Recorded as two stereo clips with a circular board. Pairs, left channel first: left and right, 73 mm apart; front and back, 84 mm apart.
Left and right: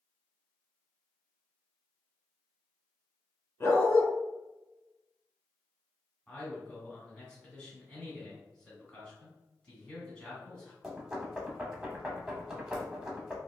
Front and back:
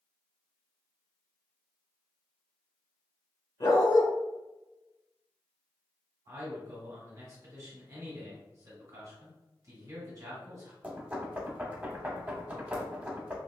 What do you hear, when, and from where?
3.6 s a dog barking: 35° left, 0.8 m
6.3 s a man speaking: 160° left, 1.3 m
10.8 s knocking: 155° right, 0.7 m